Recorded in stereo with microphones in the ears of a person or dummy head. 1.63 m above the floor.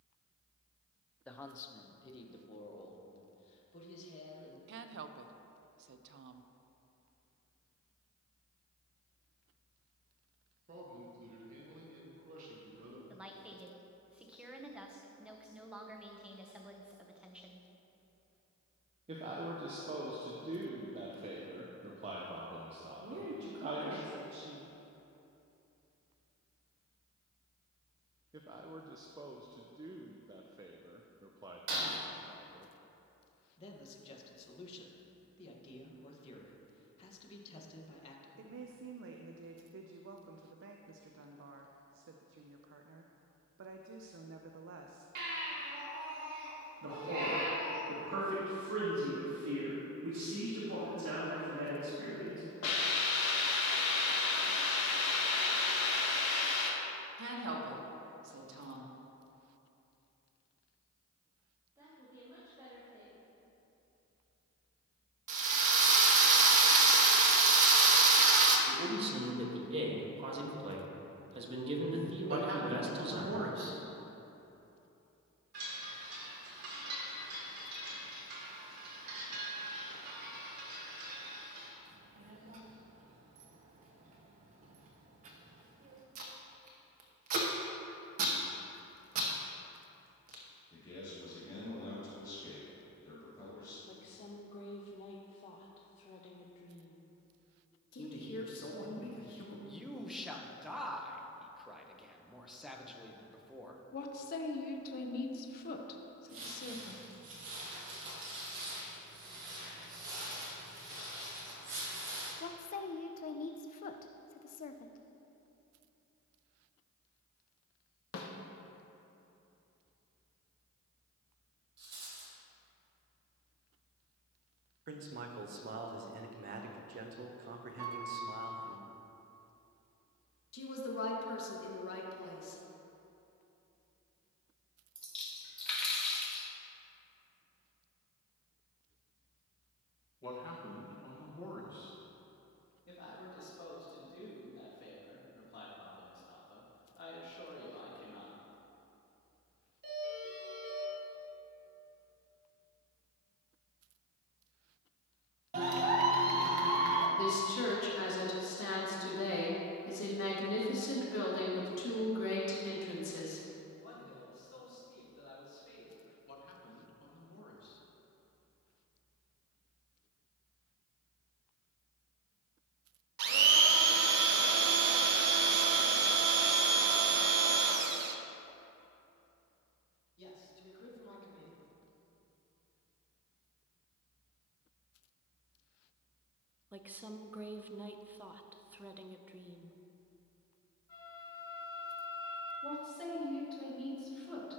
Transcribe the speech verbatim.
The huntsman pitied the poor old, put his hand in... Can't help it, said Tom. Probably included handling and crushing the other. The light faded. Secure in the dusk, Noakes no longer maintained a semblance of attention. If I were disposed to do that favor, replied Von Hohenstaufen, I should... If I were disposed to do that favor, replied Von Hohenstaufen. Then the suggested solution, the idea or theory, has to be tested by acting. It may seem late in the day to bid you welcome to the bank, Mister Dunbar, said the junior partner, but I do so nevertheless. The horror, the perfect frenzy of fear, which seized upon the town after that experience. Can't help it, said Tom. That would be a much better thing. It will be seen that the egg of pausing play has been given the theme of the best desires. Savagely than before. What say you to a neat's foot? Said the servant. What say you to a neat's foot? Said the servant. Prince Michael smiled his enigmatic, gentle, comprehending smile. She was the right person in the right place. What happened on the horse? If I were disposed to do that favor, replied Von Hohenstaufen, I assure you I cannot. This church, as it stands today, is a magnificent building with two great entrances. One hill is so steep that I was fated. What happened on the horse? Yes, to recruit for my committee. Like some grave night thought threading a dream. What say you to a neat's foot?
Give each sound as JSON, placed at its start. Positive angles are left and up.
{"t": 1.2, "sound": "a man speaking", "side_deg": 10, "distance_m": 0.5}
{"t": 4.7, "sound": "a woman speaking", "side_deg": -65, "distance_m": 0.6}
{"t": 10.7, "sound": "a man speaking", "side_deg": -45, "distance_m": 1.4}
{"t": 13.1, "sound": "a woman speaking", "side_deg": -5, "distance_m": 0.9}
{"t": 19.1, "sound": "a man speaking", "side_deg": -35, "distance_m": 0.9}
{"t": 23.0, "sound": "a woman speaking", "side_deg": -65, "distance_m": 0.7}
{"t": 28.3, "sound": "a man speaking", "side_deg": -20, "distance_m": 0.5}
{"t": 31.7, "sound": "breaking glass", "side_deg": -55, "distance_m": 2.0}
{"t": 33.6, "sound": "a man speaking", "side_deg": 40, "distance_m": 1.4}
{"t": 38.4, "sound": "a woman speaking", "side_deg": -70, "distance_m": 0.6}
{"t": 45.1, "sound": "a baby crying", "side_deg": -50, "distance_m": 3.0}
{"t": 46.8, "sound": "a man speaking", "side_deg": -75, "distance_m": 2.0}
{"t": 52.6, "sound": "a hiss", "side_deg": 75, "distance_m": 1.6}
{"t": 57.2, "sound": "a woman speaking", "side_deg": -75, "distance_m": 1.4}
{"t": 61.8, "sound": "a woman speaking", "side_deg": -15, "distance_m": 2.0}
{"t": 65.3, "sound": "a drill", "side_deg": -40, "distance_m": 1.5}
{"t": 68.7, "sound": "a man speaking", "side_deg": -30, "distance_m": 1.6}
{"t": 72.3, "sound": "a man speaking", "side_deg": -70, "distance_m": 1.6}
{"t": 75.5, "sound": "a chime", "side_deg": -55, "distance_m": 1.5}
{"t": 81.8, "sound": "a child speaking", "side_deg": -40, "distance_m": 0.9}
{"t": 86.2, "sound": "tape being pulled", "side_deg": -45, "distance_m": 1.0}
{"t": 90.7, "sound": "a man speaking", "side_deg": 25, "distance_m": 2.5}
{"t": 93.9, "sound": "a woman speaking", "side_deg": 40, "distance_m": 0.6}
{"t": 97.9, "sound": "a man speaking", "side_deg": 55, "distance_m": 1.8}
{"t": 99.7, "sound": "a man speaking", "side_deg": 0, "distance_m": 0.9}
{"t": 103.9, "sound": "a woman speaking", "side_deg": 55, "distance_m": 0.9}
{"t": 106.3, "sound": "footsteps", "side_deg": -50, "distance_m": 2.5}
{"t": 112.4, "sound": "a woman speaking", "side_deg": 40, "distance_m": 0.5}
{"t": 118.1, "sound": "a snare drum", "side_deg": 70, "distance_m": 1.1}
{"t": 121.8, "sound": "a rattle", "side_deg": -30, "distance_m": 3.0}
{"t": 124.9, "sound": "a man speaking", "side_deg": -45, "distance_m": 0.7}
{"t": 127.8, "sound": "a piano", "side_deg": -15, "distance_m": 2.5}
{"t": 130.5, "sound": "a woman speaking", "side_deg": 80, "distance_m": 1.7}
{"t": 134.9, "sound": "a splash", "side_deg": 10, "distance_m": 2.0}
{"t": 140.2, "sound": "a man speaking", "side_deg": 20, "distance_m": 1.5}
{"t": 142.9, "sound": "a man speaking", "side_deg": 50, "distance_m": 1.8}
{"t": 149.8, "sound": "a doorbell", "side_deg": -55, "distance_m": 3.0}
{"t": 155.5, "sound": "a clap", "side_deg": -45, "distance_m": 1.3}
{"t": 157.2, "sound": "a woman speaking", "side_deg": 70, "distance_m": 2.5}
{"t": 163.8, "sound": "a man speaking", "side_deg": 60, "distance_m": 3.0}
{"t": 166.3, "sound": "a man speaking", "side_deg": 65, "distance_m": 1.6}
{"t": 173.2, "sound": "a blender", "side_deg": -60, "distance_m": 0.9}
{"t": 180.2, "sound": "a man speaking", "side_deg": 65, "distance_m": 2.5}
{"t": 186.7, "sound": "a woman speaking", "side_deg": -5, "distance_m": 0.6}
{"t": 190.9, "sound": "a flute", "side_deg": 25, "distance_m": 2.0}
{"t": 192.6, "sound": "a woman speaking", "side_deg": 10, "distance_m": 3.0}